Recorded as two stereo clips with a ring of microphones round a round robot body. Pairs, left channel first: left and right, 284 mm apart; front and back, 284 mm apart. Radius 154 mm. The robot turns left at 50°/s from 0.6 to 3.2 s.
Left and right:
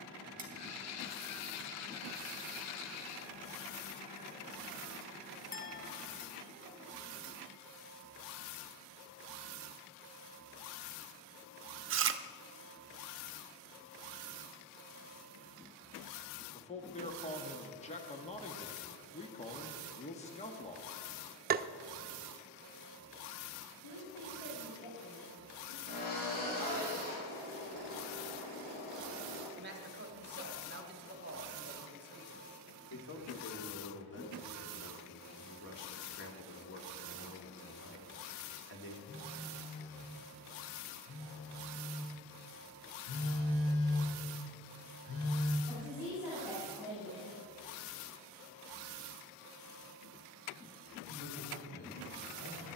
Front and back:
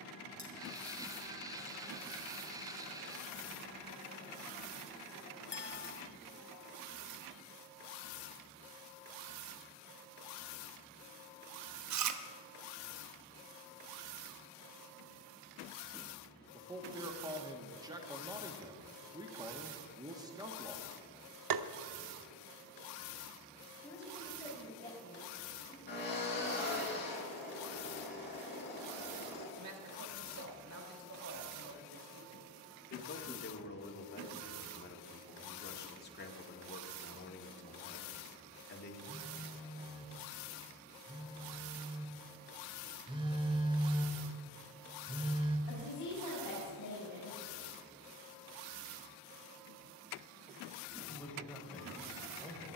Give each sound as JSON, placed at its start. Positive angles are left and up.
{"t": 0.4, "sound": "cutlery clinking", "azimuth_deg": -120, "distance_m": 2.0}
{"t": 5.5, "sound": "a clink", "azimuth_deg": 50, "distance_m": 1.2}
{"t": 11.9, "sound": "chewing", "azimuth_deg": -140, "distance_m": 0.8}
{"t": 16.5, "sound": "a man speaking", "azimuth_deg": 120, "distance_m": 1.2}
{"t": 21.5, "sound": "tapping", "azimuth_deg": -150, "distance_m": 0.6}
{"t": 23.8, "sound": "a woman speaking", "azimuth_deg": 80, "distance_m": 5.0}
{"t": 25.9, "sound": "a drill", "azimuth_deg": 55, "distance_m": 5.0}
{"t": 29.6, "sound": "a man speaking", "azimuth_deg": -140, "distance_m": 2.0}
{"t": 32.9, "sound": "a man speaking", "azimuth_deg": 45, "distance_m": 1.9}
{"t": 39.1, "sound": "a phone buzzing", "azimuth_deg": 105, "distance_m": 2.5}
{"t": 45.7, "sound": "a woman speaking", "azimuth_deg": 25, "distance_m": 5.0}
{"t": 51.0, "sound": "a man speaking", "azimuth_deg": 85, "distance_m": 3.5}